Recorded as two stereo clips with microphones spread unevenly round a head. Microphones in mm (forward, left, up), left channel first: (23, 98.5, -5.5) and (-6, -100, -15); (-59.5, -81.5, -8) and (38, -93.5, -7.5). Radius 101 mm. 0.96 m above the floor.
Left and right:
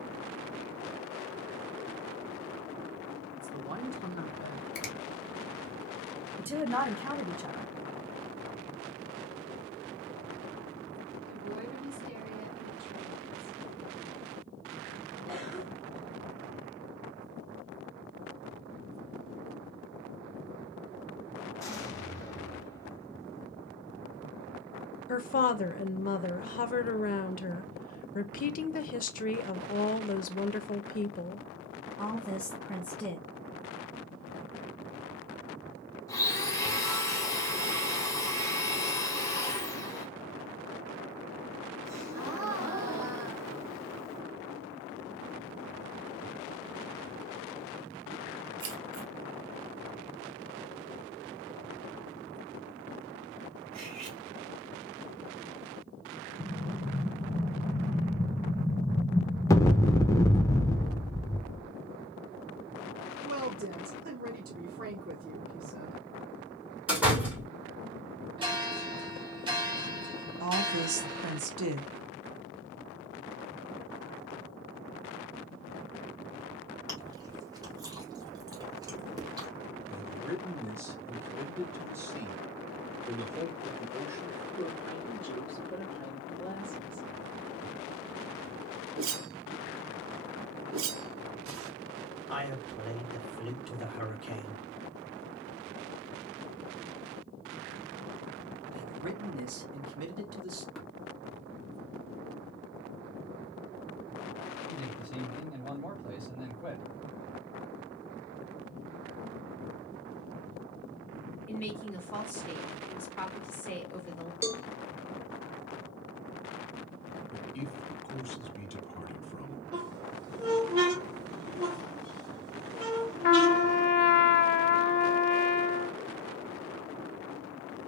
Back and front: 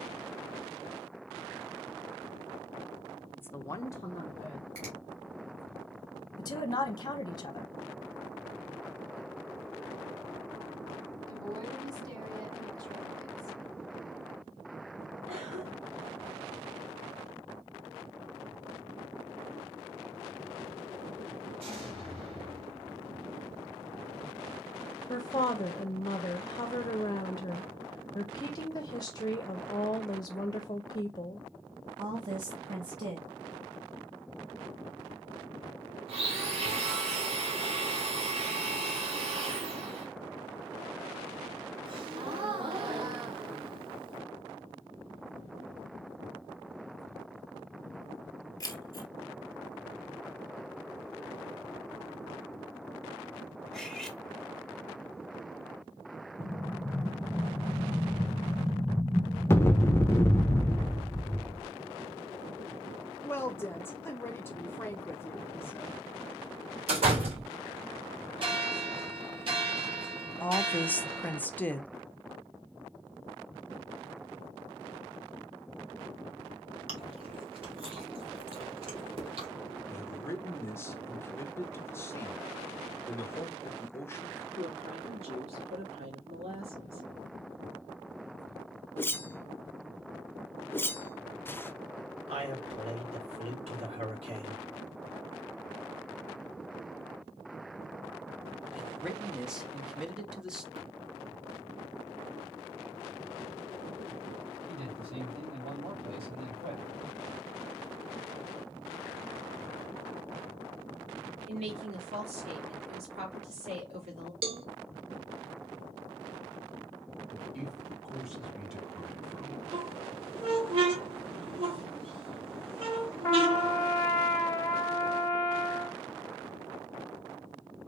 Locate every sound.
3.4 s a woman speaking: 120° right, 0.9 m; by 4.7 s 90° left, 1.2 m
4.8 s a finger snap: 45° left, 1.1 m
6.4 s a woman speaking: 170° right, 0.8 m
11.3 s a woman speaking: 50° right, 3 m
15.3 s a cough: 10° right, 2.5 m
21.6 s an explosion: 10° left, 1.5 m
25.1 s a woman speaking: 125° left, 0.5 m
32.0 s a woman speaking: straight ahead, 1.0 m
36.1 s a blender: 10° left, 1.1 m
41.9 s a gasp: 20° right, 1.5 m
48.6 s keys jangling: 135° right, 1.4 m
53.7 s cutlery clinking: 100° right, 1.5 m
56.4 s an explosion: 145° left, 0.5 m
63.2 s a woman speaking: 125° right, 0.6 m
66.9 s a door slam: 15° right, 2.5 m
68.4 s a bell: 30° right, 1.7 m
70.4 s a woman speaking: 115° right, 0.9 m
76.9 s chewing: 25° right, 1.6 m
79.9 s a man speaking: 160° right, 0.8 m
84.5 s a woman speaking: straight ahead, 1.9 m
89.0 s a whoosh: 120° right, 0.6 m
92.3 s a man speaking: 10° right, 2.5 m
98.7 s a man speaking: 90° right, 1.2 m
100.8 s tapping: 5° right, 1.9 m
104.7 s a man speaking: 15° right, 3 m
111.5 s a woman speaking: straight ahead, 2 m
114.4 s a cowbell: 20° right, 0.7 m
117.3 s a man speaking: 75° left, 0.6 m
119.7 s a squeak: 30° right, 1.6 m
123.2 s a trumpet: 105° left, 0.7 m